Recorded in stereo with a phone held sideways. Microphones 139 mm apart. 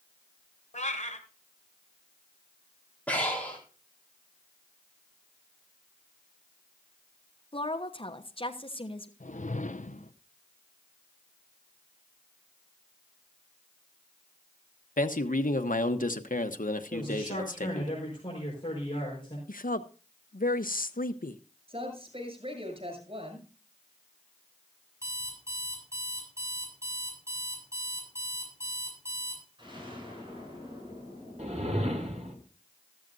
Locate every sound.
0.7 s a cat meowing: 60° left (ahead or behind), 1.7 m
3.1 s breathing: 10° left (ahead or behind), 4 m
7.5 s a woman speaking: 40° left (ahead or behind), 1.1 m
9.2 s a whoosh: 65° left (ahead or behind), 0.6 m
15.0 s a man speaking: 75° left (ahead or behind), 1.0 m
16.9 s a man speaking: 35° left (ahead or behind), 4.5 m
19.5 s a woman speaking: 85° left, 0.8 m
21.7 s a woman speaking: 45° right (ahead or behind), 7 m
25.0 s an alarm clock: 20° right (ahead or behind), 6.5 m
29.6 s an explosion: 35° right (ahead or behind), 8.5 m
31.4 s a whoosh: 50° right (ahead or behind), 1.9 m